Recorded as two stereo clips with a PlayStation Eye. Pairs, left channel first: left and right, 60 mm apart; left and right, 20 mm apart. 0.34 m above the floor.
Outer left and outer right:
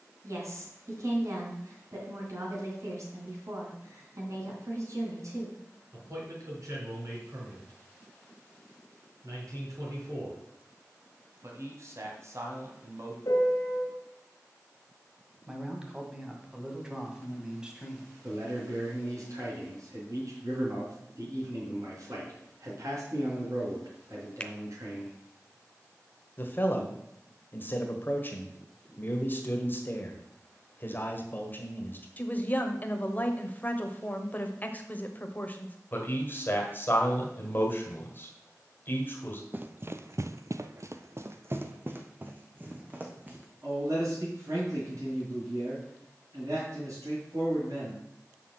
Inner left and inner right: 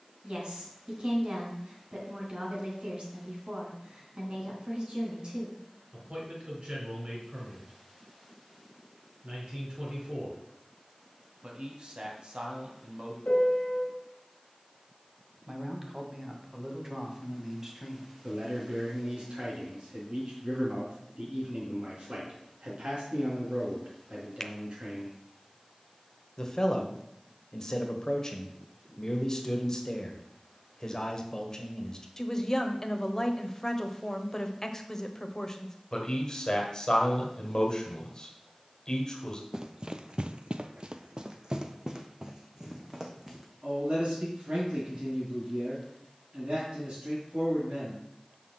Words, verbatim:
Yes, he came down, but more doggedly fierce than before, and made up for his journey, too. Appointment of general made permanent. nineteen twenty-four. But each sat silent and motionless. My round called me up, a little draw from the main stream. The letter bearing these tidings had reached Rivermouth the evening of my flight, had passed me on the road by the down train. The fellow, instead of approaching, merely stood and stared, his eyes bulging in his... She was young and of a light and fragile form, but of exquisite proportions. But each sat silent and motionless. Each was... Oh, let us speak frankly, continued Louvieres, and act in a straightforward manner.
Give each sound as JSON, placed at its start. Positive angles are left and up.
{"t": 0.2, "sound": "a woman speaking", "side_deg": -60, "distance_m": 3.0}
{"t": 5.9, "sound": "a man speaking", "side_deg": -65, "distance_m": 4.5}
{"t": 11.4, "sound": "a man speaking", "side_deg": -55, "distance_m": 2.0}
{"t": 13.2, "sound": "a piano", "side_deg": 80, "distance_m": 2.0}
{"t": 15.5, "sound": "a man speaking", "side_deg": -15, "distance_m": 1.8}
{"t": 18.2, "sound": "a man speaking", "side_deg": -65, "distance_m": 4.5}
{"t": 24.4, "sound": "a finger snap", "side_deg": 15, "distance_m": 0.7}
{"t": 26.4, "sound": "a man speaking", "side_deg": 35, "distance_m": 1.4}
{"t": 32.2, "sound": "a woman speaking", "side_deg": 30, "distance_m": 1.1}
{"t": 35.9, "sound": "a man speaking", "side_deg": 35, "distance_m": 2.0}
{"t": 39.5, "sound": "running footsteps", "side_deg": -35, "distance_m": 0.6}
{"t": 43.6, "sound": "a man speaking", "side_deg": -60, "distance_m": 4.0}